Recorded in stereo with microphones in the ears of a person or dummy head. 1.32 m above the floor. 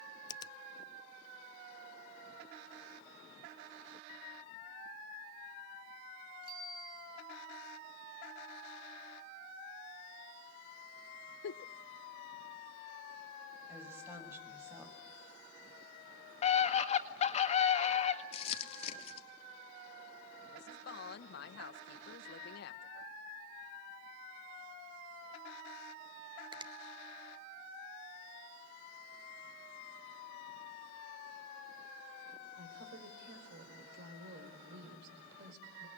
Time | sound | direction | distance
0.3 | a finger snap | 25° left (ahead or behind) | 0.5 m
6.4 | a bicycle bell | 35° right (ahead or behind) | 5 m
11.4 | a giggle | 55° left (ahead or behind) | 0.6 m
13.7 | a woman speaking | 10° right (ahead or behind) | 6 m
16.4 | a scream | 35° left (ahead or behind) | 1.7 m
18.3 | crumpling | 40° left (ahead or behind) | 3 m
20.5 | a woman speaking | 60° left (ahead or behind) | 1.4 m
26.5 | a finger snap | 30° right (ahead or behind) | 0.6 m
32.5 | a woman speaking | 65° right (ahead or behind) | 5 m